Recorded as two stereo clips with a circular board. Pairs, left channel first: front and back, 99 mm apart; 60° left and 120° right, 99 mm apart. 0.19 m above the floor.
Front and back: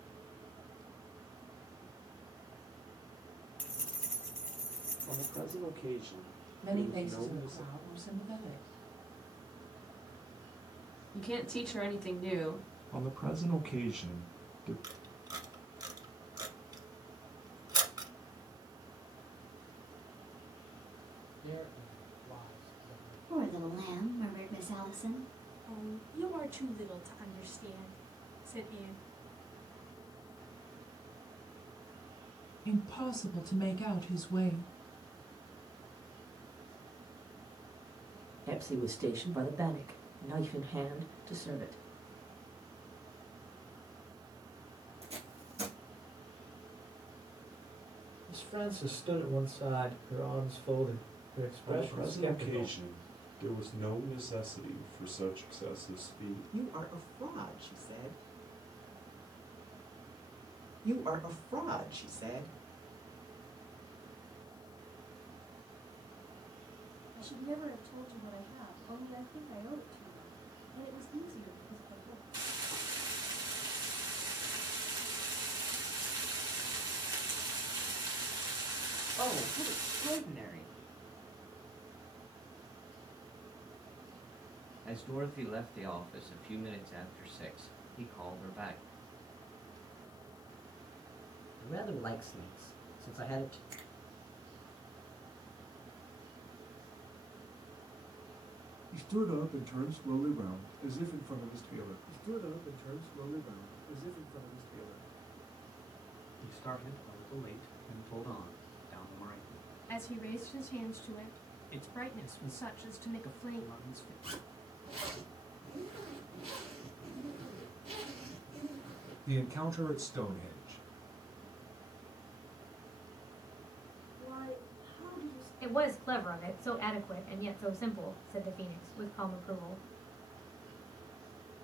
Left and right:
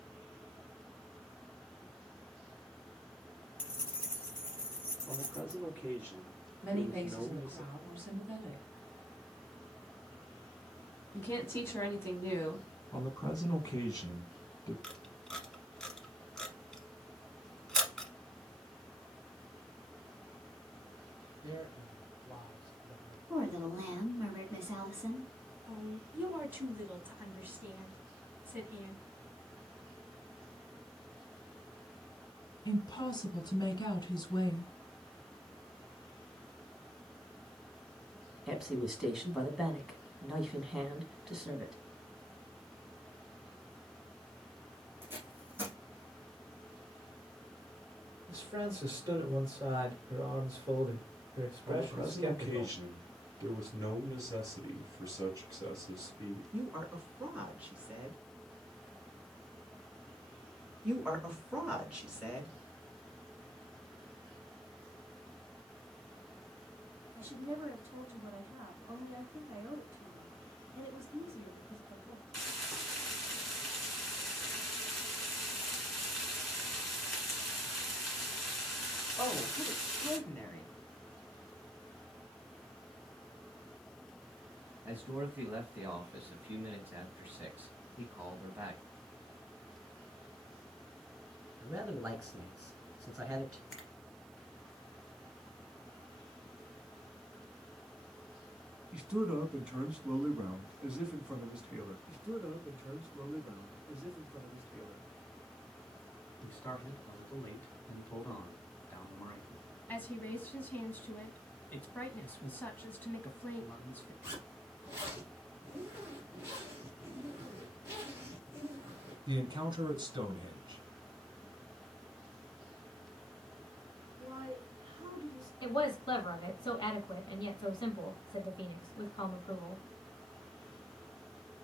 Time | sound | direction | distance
3.6 | keys jangling | 50° left | 0.7 m
5.1 | a man speaking | 175° left | 2.5 m
6.6 | a woman speaking | 165° left | 2.5 m
11.1 | a woman speaking | 70° left | 1.6 m
12.9 | a man speaking | 100° left | 1.9 m
14.8 | a camera shutter | 145° left | 0.8 m
21.4 | a man speaking | 165° right | 2.5 m
23.3 | a woman speaking | straight behind | 2.5 m
25.7 | a woman speaking | 160° right | 1.6 m
32.6 | a woman speaking | 35° left | 1.9 m
38.5 | a woman speaking | 160° left | 1.5 m
45.0 | tape being pulled | 170° left | 2.0 m
48.3 | a man speaking | 175° right | 2.5 m
51.7 | a man speaking | 165° right | 3 m
56.5 | a woman speaking | 170° left | 2 m
60.8 | a woman speaking | 160° left | 2.5 m
67.2 | a woman speaking | straight behind | 2.5 m
72.3 | frying | 150° left | 2.0 m
79.2 | a man speaking | 105° left | 1.2 m
84.8 | a man speaking | 125° right | 1.1 m
91.6 | a man speaking | 50° right | 1.9 m
93.7 | a finger snap | 150° left | 1.8 m
98.9 | a man speaking | 165° left | 1.6 m
102.1 | a man speaking | 170° left | 2.5 m
106.4 | a man speaking | 10° left | 1.7 m
109.9 | a woman speaking | 15° left | 1.0 m
114.2 | a zipper | 175° left | 2.5 m
119.3 | a man speaking | 135° right | 1.6 m
124.2 | a woman speaking | 160° right | 2 m
125.6 | a woman speaking | 50° left | 1.4 m